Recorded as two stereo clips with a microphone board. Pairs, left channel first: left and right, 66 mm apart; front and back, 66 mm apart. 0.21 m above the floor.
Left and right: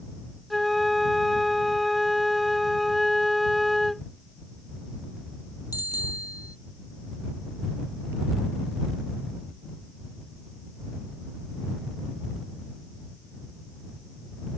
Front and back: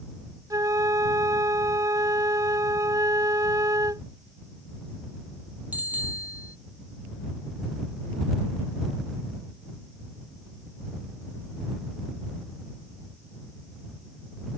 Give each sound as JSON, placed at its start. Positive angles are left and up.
{"t": 0.5, "sound": "a flute", "azimuth_deg": 180}
{"t": 5.7, "sound": "a bicycle bell", "azimuth_deg": 115}